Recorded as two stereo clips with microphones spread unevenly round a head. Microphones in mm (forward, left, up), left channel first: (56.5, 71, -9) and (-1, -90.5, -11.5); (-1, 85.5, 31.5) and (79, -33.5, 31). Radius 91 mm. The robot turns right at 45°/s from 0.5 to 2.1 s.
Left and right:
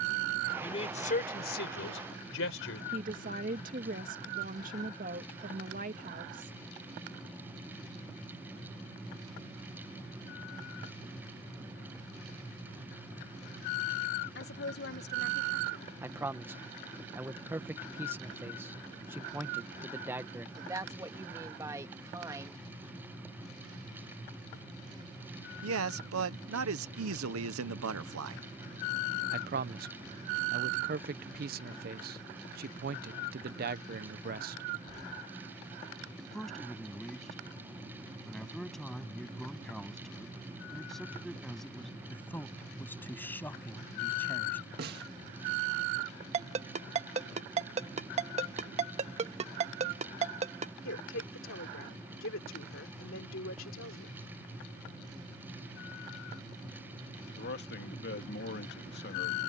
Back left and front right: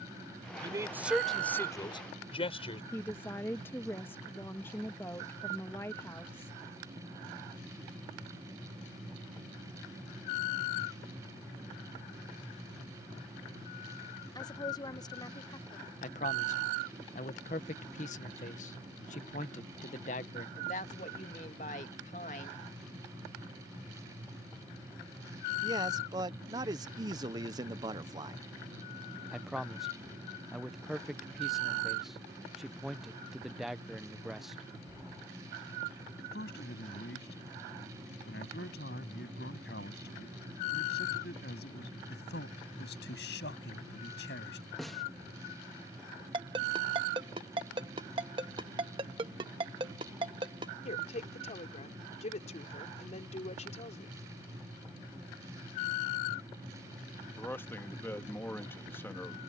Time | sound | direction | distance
0.6 | a man speaking | 5° left | ?
2.9 | a woman speaking | 160° right | ?
14.3 | a woman speaking | 65° left | ?
16.0 | a man speaking | 170° left | ?
20.6 | a woman speaking | 175° left | ?
25.6 | a man speaking | 125° right | ?
29.3 | a man speaking | 145° right | ?
34.9 | a bird | 170° left | ?
36.2 | a man speaking | 160° left | ?
42.1 | a man speaking | 150° left | ?
44.8 | a snare drum | 145° right | ?
46.3 | a ringtone | 100° right | ?
50.9 | a woman speaking | 85° left | ?
57.4 | a man speaking | 50° left | ?